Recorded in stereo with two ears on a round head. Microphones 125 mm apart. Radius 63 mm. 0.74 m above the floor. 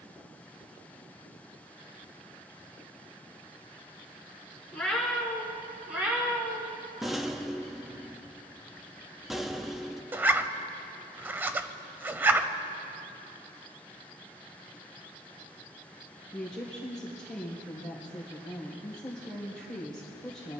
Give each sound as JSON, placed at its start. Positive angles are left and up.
{"t": 4.7, "sound": "a cat meowing", "side_deg": 5, "distance_m": 2.5}
{"t": 7.0, "sound": "a rattle", "side_deg": 0, "distance_m": 0.6}
{"t": 10.1, "sound": "a zipper", "side_deg": -15, "distance_m": 0.6}
{"t": 16.3, "sound": "a woman speaking", "side_deg": 0, "distance_m": 2.0}